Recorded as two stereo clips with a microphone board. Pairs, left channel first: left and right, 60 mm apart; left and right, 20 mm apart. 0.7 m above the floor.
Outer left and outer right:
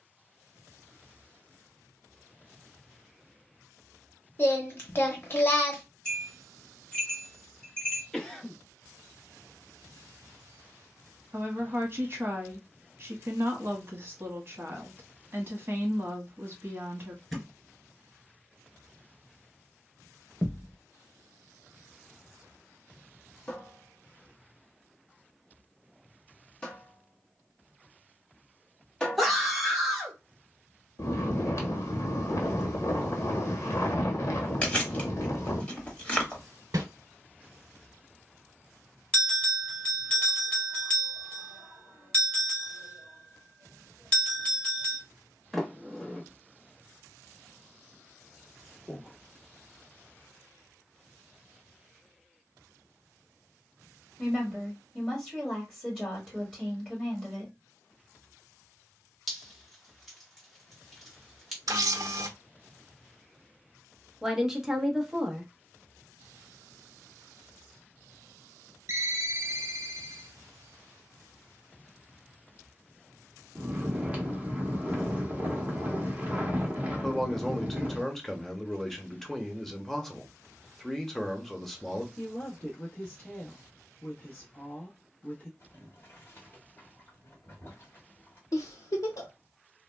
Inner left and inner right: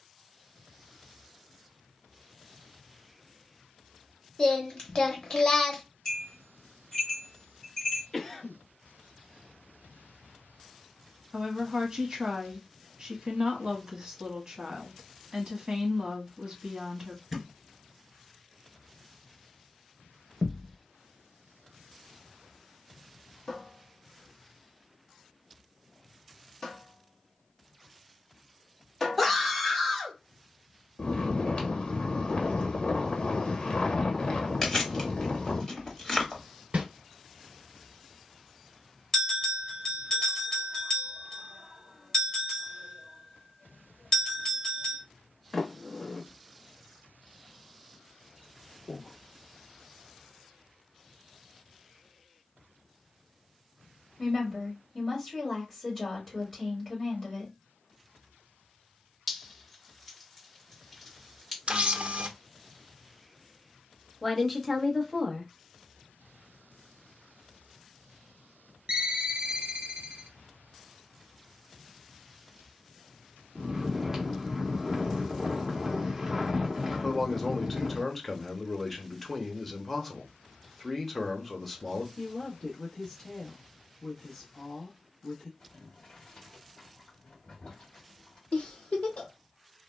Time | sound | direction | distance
4.4 | singing | 35° left (ahead or behind) | 0.8 m
6.0 | a bell | 15° left (ahead or behind) | 1.1 m
8.1 | a cough | 10° left (ahead or behind) | 0.6 m
11.3 | a woman speaking | 45° right (ahead or behind) | 1.0 m
17.3 | a thud | 5° left (ahead or behind) | 1.3 m
20.4 | a thud | 20° left (ahead or behind) | 0.5 m
23.5 | a cupboard door | 15° left (ahead or behind) | 0.8 m
29.2 | a scream | centre (ahead or behind) | 1.2 m
31.0 | snoring | 60° left (ahead or behind) | 0.8 m
34.6 | chewing | 20° left (ahead or behind) | 1.1 m
36.7 | a whoosh | 90° right | 1.0 m
39.1 | a bell | 15° left (ahead or behind) | 1.2 m
45.5 | a sliding door | centre (ahead or behind) | 0.6 m
48.9 | breathing | centre (ahead or behind) | 0.8 m
54.2 | a woman speaking | 5° right (ahead or behind) | 1.5 m
59.3 | dripping | centre (ahead or behind) | 1.6 m
61.7 | a camera shutter | 75° right (ahead or behind) | 0.6 m
64.2 | a woman speaking | 5° right (ahead or behind) | 0.8 m
68.9 | a ringtone | 55° right (ahead or behind) | 0.5 m
73.5 | snoring | 25° right (ahead or behind) | 1.0 m
77.0 | a man speaking | 5° left (ahead or behind) | 0.7 m
82.2 | a woman speaking | 25° left (ahead or behind) | 0.8 m
85.6 | boiling | 40° left (ahead or behind) | 1.3 m
88.5 | a giggle | 70° left (ahead or behind) | 0.8 m